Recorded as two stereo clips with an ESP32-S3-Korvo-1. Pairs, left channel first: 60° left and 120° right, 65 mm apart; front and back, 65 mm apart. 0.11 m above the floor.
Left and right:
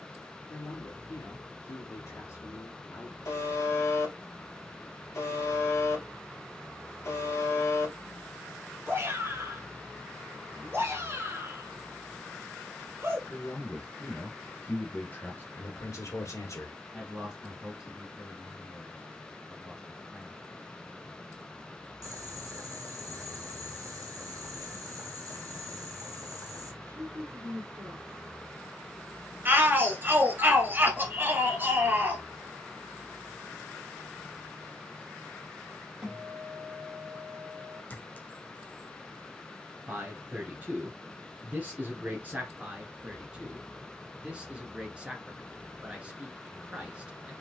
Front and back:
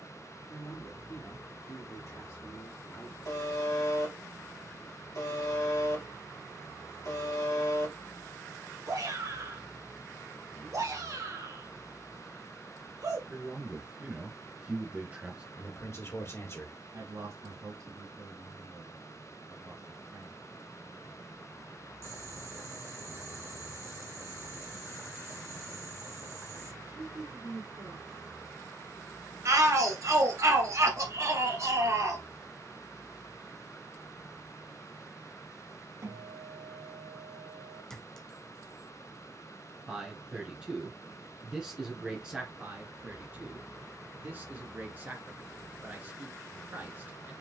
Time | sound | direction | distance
0.5 | a man speaking | 30° left | 2.5 m
3.2 | a buzzer | 25° left | 2 m
8.9 | a shout | 165° right | 2 m
13.3 | a man speaking | 115° left | 2 m
15.5 | a man speaking | 35° left | 2.5 m
16.9 | a man speaking | 150° left | 3 m
22.0 | boiling | 145° right | 3 m
26.8 | a woman speaking | 135° right | 3.5 m
29.4 | a shout | 170° right | 1.6 m
36.0 | a guitar | 155° left | 3 m
37.9 | a clink | 70° left | 0.9 m
39.9 | a man speaking | 125° right | 1.4 m
42.6 | a man speaking | 170° right | 1.9 m